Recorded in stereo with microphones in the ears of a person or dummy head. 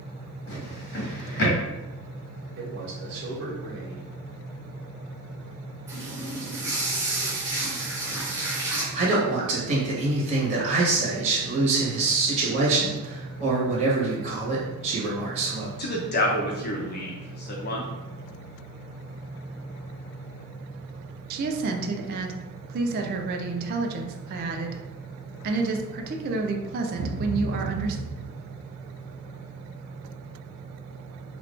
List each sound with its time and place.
0.5 s a drawer: 65° left (ahead or behind), 1.5 m
2.5 s a man speaking: 55° right (ahead or behind), 1.5 m
5.9 s a running tap: 25° right (ahead or behind), 1.0 m
8.9 s a man speaking: 30° right (ahead or behind), 1.6 m
15.8 s a man speaking: 40° left (ahead or behind), 0.7 m
21.3 s a woman speaking: 45° right (ahead or behind), 0.6 m
27.0 s a thud: 20° right (ahead or behind), 1.8 m